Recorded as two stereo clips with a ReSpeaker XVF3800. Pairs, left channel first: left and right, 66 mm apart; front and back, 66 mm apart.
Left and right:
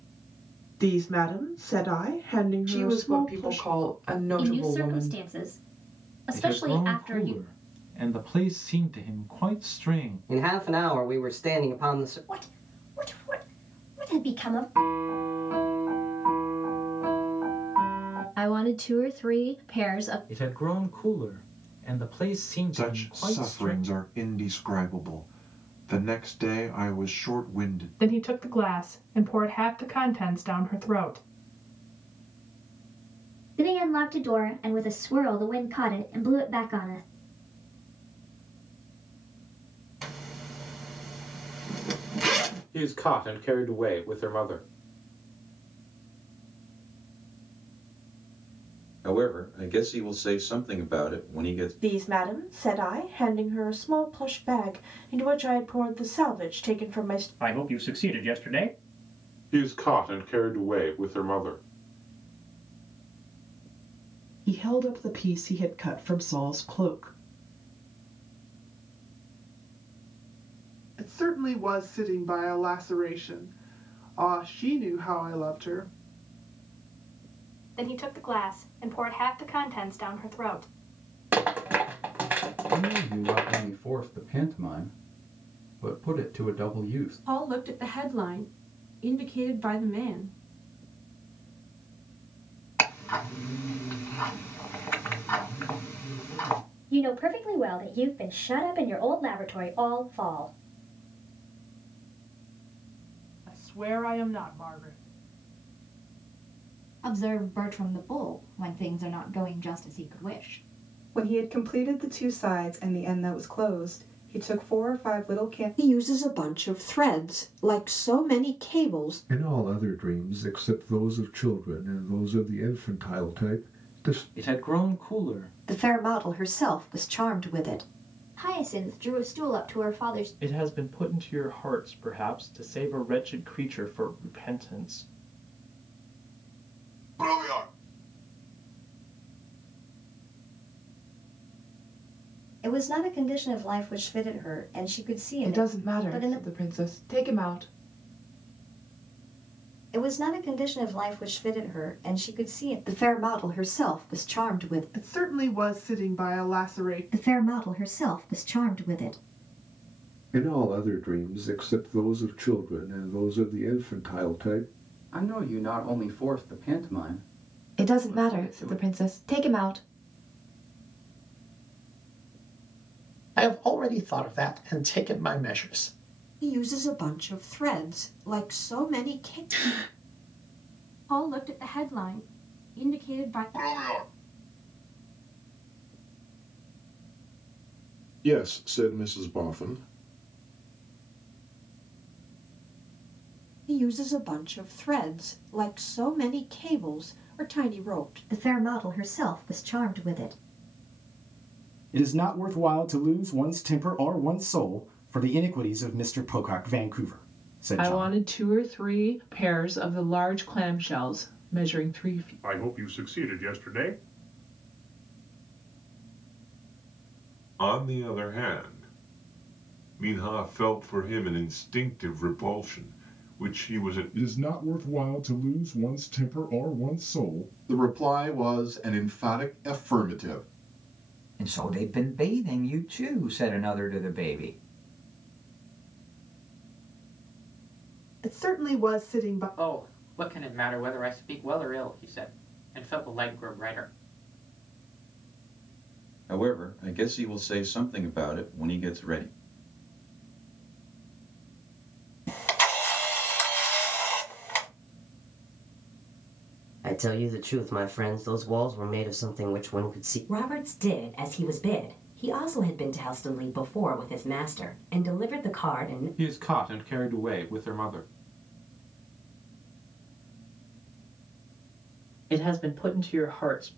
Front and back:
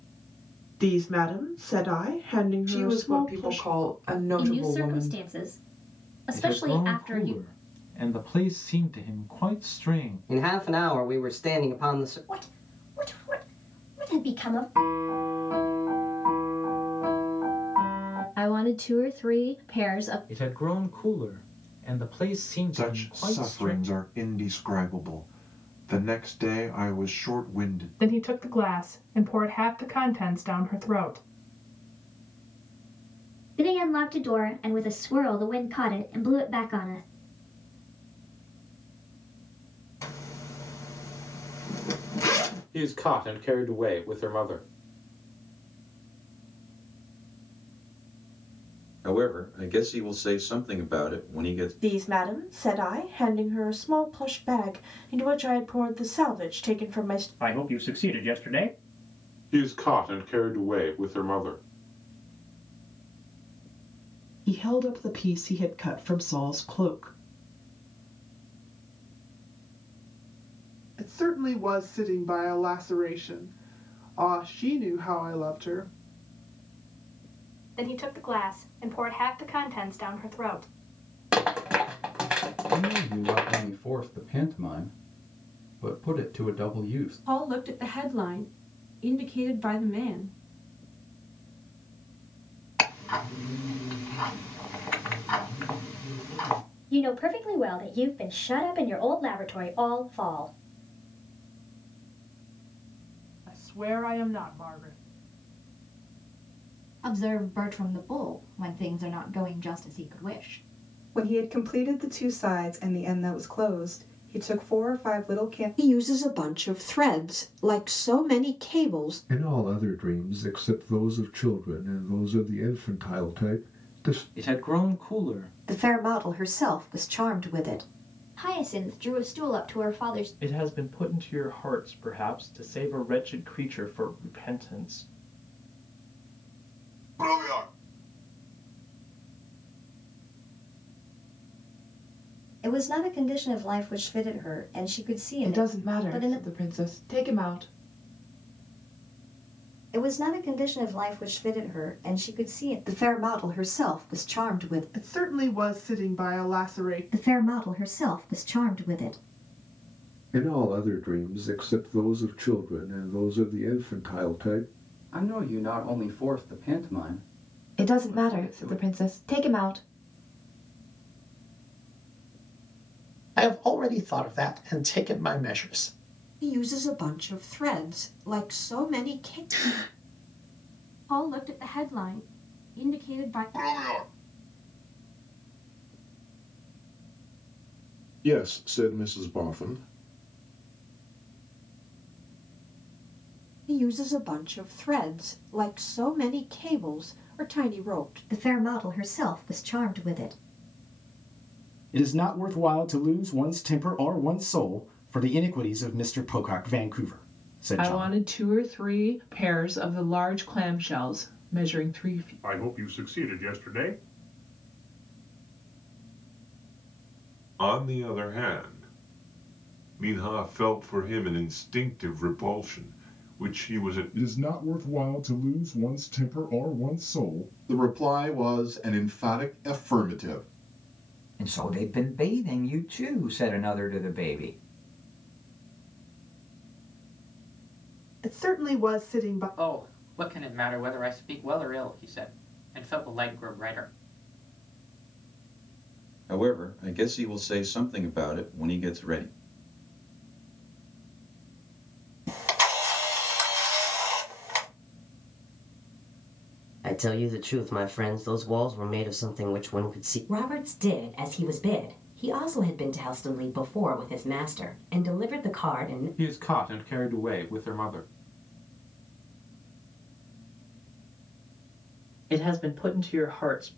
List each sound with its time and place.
0.8 s a woman speaking: 90° left, 1.6 m
2.7 s a woman speaking: 160° right, 1.4 m
4.4 s a woman speaking: 135° right, 1.0 m
6.3 s a man speaking: 30° right, 1.1 m
10.3 s a man speaking: 110° right, 1.4 m
12.3 s a woman speaking: 50° left, 1.9 m
14.8 s a piano: 135° right, 0.6 m
18.4 s a woman speaking: 15° left, 1.6 m
20.3 s a man speaking: 60° left, 1.4 m
22.7 s a man speaking: 25° left, 1.1 m
28.0 s a woman speaking: 35° left, 1.7 m
33.6 s a woman speaking: 70° right, 1.4 m
40.0 s a zipper: 5° left, 0.8 m
42.7 s a man speaking: 95° left, 1.6 m
49.0 s a man speaking: 110° left, 1.7 m
51.8 s a woman speaking: 110° right, 1.1 m
57.4 s a man speaking: straight ahead, 1.4 m
59.5 s a man speaking: 100° left, 1.5 m
64.5 s a woman speaking: 75° right, 1.6 m
71.0 s a woman speaking: 135° right, 1.6 m
77.8 s a woman speaking: 50° left, 1.3 m
81.3 s a rattle: 120° right, 0.6 m
82.7 s a man speaking: 90° right, 1.7 m
87.3 s a woman speaking: 120° right, 1.4 m
92.8 s ticking: 65° left, 2.0 m
96.9 s a woman speaking: 75° right, 1.1 m
103.5 s a woman speaking: 160° right, 1.9 m
107.0 s a woman speaking: 85° left, 2.0 m
111.2 s a woman speaking: 120° left, 1.6 m
115.8 s a woman speaking: 90° left, 1.2 m
119.3 s a man speaking: 120° right, 1.3 m
124.4 s a man speaking: 70° left, 1.1 m
125.7 s a woman speaking: 150° left, 1.1 m
128.4 s a woman speaking: 105° right, 1.3 m
130.4 s a man speaking: 20° right, 1.1 m
137.2 s a man speaking: 155° right, 1.9 m
142.6 s a woman speaking: 120° right, 1.4 m
145.4 s a woman speaking: 70° left, 1.4 m
149.9 s a woman speaking: 170° left, 1.3 m
152.9 s a woman speaking: 145° left, 1.2 m
154.9 s a woman speaking: 75° left, 1.9 m
157.1 s a woman speaking: 40° left, 2.0 m
160.3 s a man speaking: 145° right, 1.1 m
165.1 s a man speaking: 175° right, 1.7 m
167.8 s a woman speaking: 20° right, 1.0 m
173.4 s a man speaking: 70° left, 1.0 m
176.4 s a woman speaking: 90° left, 1.8 m
179.5 s a gasp: 145° right, 0.9 m
181.1 s a woman speaking: 50° left, 2.0 m
183.5 s a man speaking: 80° left, 1.1 m
188.2 s a man speaking: 160° right, 1.4 m
193.7 s a woman speaking: 170° left, 0.9 m
198.3 s a woman speaking: 80° right, 1.8 m
201.9 s a man speaking: 65° right, 1.2 m
207.8 s a woman speaking: 140° left, 1.0 m
212.4 s a man speaking: 155° right, 1.2 m
217.6 s a man speaking: 110° left, 2.0 m
224.1 s a man speaking: 35° left, 1.9 m
227.7 s a man speaking: 130° right, 1.0 m
231.4 s a man speaking: 30° right, 1.1 m
238.2 s a woman speaking: 65° left, 1.5 m
239.6 s a man speaking: 110° left, 1.5 m
246.3 s a man speaking: 85° left, 1.0 m
252.3 s a camera shutter: 135° left, 1.3 m
256.8 s a man speaking: 95° right, 1.3 m
260.3 s a woman speaking: 125° left, 1.3 m
266.2 s a man speaking: 25° right, 1.2 m
272.3 s a man speaking: 125° left, 1.5 m